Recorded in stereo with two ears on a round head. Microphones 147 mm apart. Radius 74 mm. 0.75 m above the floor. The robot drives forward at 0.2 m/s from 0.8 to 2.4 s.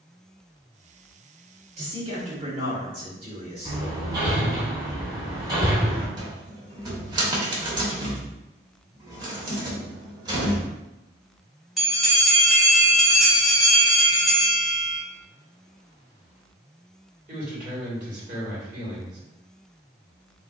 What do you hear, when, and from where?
1.8 s a man speaking: 40° right (ahead or behind), 1.6 m; by 4.2 s 35° right (ahead or behind), 1.7 m
3.6 s hammering: 25° right (ahead or behind), 1.4 m
6.2 s a cupboard door: 25° right (ahead or behind), 0.9 m
11.8 s a bell: centre (ahead or behind), 1.5 m
17.3 s a man speaking: 50° right (ahead or behind), 1.8 m